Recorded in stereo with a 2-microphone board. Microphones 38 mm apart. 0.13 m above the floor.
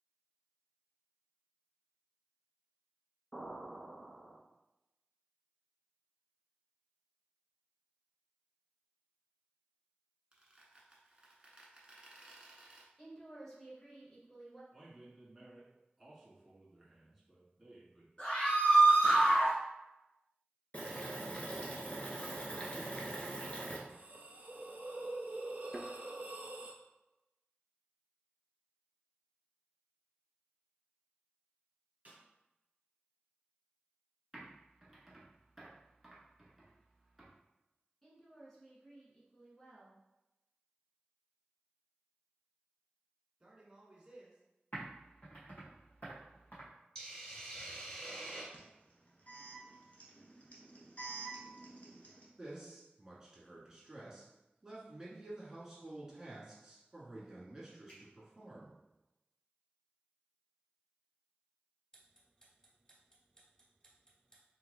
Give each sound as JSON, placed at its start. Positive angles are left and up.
{"t": 3.3, "sound": "an explosion", "side_deg": 15, "distance_m": 1.5}
{"t": 10.3, "sound": "a squeak", "side_deg": -20, "distance_m": 0.9}
{"t": 13.0, "sound": "a woman speaking", "side_deg": 10, "distance_m": 2.0}
{"t": 14.7, "sound": "a man speaking", "side_deg": -5, "distance_m": 1.4}
{"t": 18.2, "sound": "a scream", "side_deg": 30, "distance_m": 1.3}
{"t": 20.7, "sound": "boiling", "side_deg": 40, "distance_m": 1.0}
{"t": 23.9, "sound": "a hiss", "side_deg": -50, "distance_m": 0.6}
{"t": 25.7, "sound": "a thud", "side_deg": 5, "distance_m": 0.8}
{"t": 32.0, "sound": "a snare drum", "side_deg": -35, "distance_m": 1.8}
{"t": 34.3, "sound": "typing on a keyboard", "side_deg": 0, "distance_m": 1.3}
{"t": 38.0, "sound": "a woman speaking", "side_deg": 15, "distance_m": 1.1}
{"t": 43.4, "sound": "a man speaking", "side_deg": -20, "distance_m": 1.1}
{"t": 44.7, "sound": "typing on a keyboard", "side_deg": 45, "distance_m": 1.5}
{"t": 47.0, "sound": "a hiss", "side_deg": 20, "distance_m": 1.4}
{"t": 48.5, "sound": "an alarm", "side_deg": 45, "distance_m": 1.0}
{"t": 52.4, "sound": "a man speaking", "side_deg": -15, "distance_m": 1.3}
{"t": 57.9, "sound": "a finger snap", "side_deg": 35, "distance_m": 1.5}
{"t": 61.9, "sound": "ticking", "side_deg": 25, "distance_m": 1.3}